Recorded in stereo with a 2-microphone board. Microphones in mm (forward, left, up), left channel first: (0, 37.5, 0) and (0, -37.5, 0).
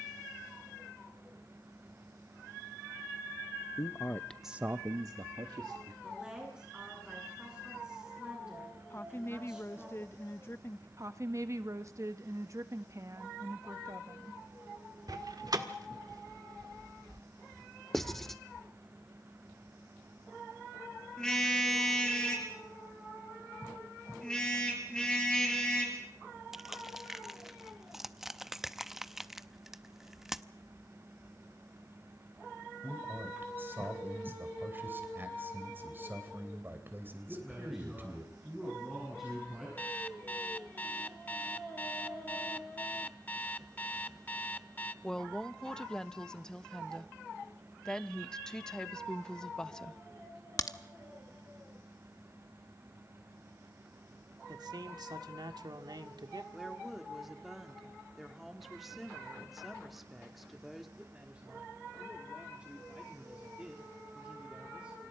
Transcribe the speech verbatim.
Art softens the harshest The edges. legs are by contrast slender Coffee and may be much roasted feathered. in a dripping coffee may be roasted in a dripping pan in a brick oven. Art softens the harshest accents of suffering by placing This battery's too superior to high. it. Can you go low until you pipe? Boil one quart of lentils until tender. Then heat two tablespoonfuls of butter. It seemed such a natural name to give. Where wood was abundant, their homes were similar in some respects to those. This battery's high. Can you go low until you pipe? And as I did, continued Elvis.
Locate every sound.
3.8 s a man speaking: 50° left (ahead or behind), 1.0 m; by 5.9 s 70° right (ahead or behind), 2.0 m
6.0 s a woman speaking: 10° right (ahead or behind), 9.5 m
8.9 s a woman speaking: 30° left (ahead or behind), 0.7 m
11.0 s a woman speaking: 45° right (ahead or behind), 1.2 m
15.1 s a door slam: 60° right (ahead or behind), 1.8 m
17.9 s writing: 5° left (ahead or behind), 1.1 m
21.2 s a car horn: 10° left (ahead or behind), 6.5 m
26.5 s crushing: 5° right (ahead or behind), 0.6 m
32.8 s a man speaking: 30° right (ahead or behind), 3 m
37.3 s a man speaking: centre (ahead or behind), 9 m
39.8 s an alarm clock: 25° left (ahead or behind), 0.9 m
45.0 s a woman speaking: 10° left (ahead or behind), 0.7 m
50.6 s a crack: 55° left (ahead or behind), 0.9 m
54.5 s a man speaking: 70° right (ahead or behind), 1.7 m
56.5 s a woman speaking: centre (ahead or behind), 2.5 m
61.0 s a man speaking: 15° right (ahead or behind), 2.5 m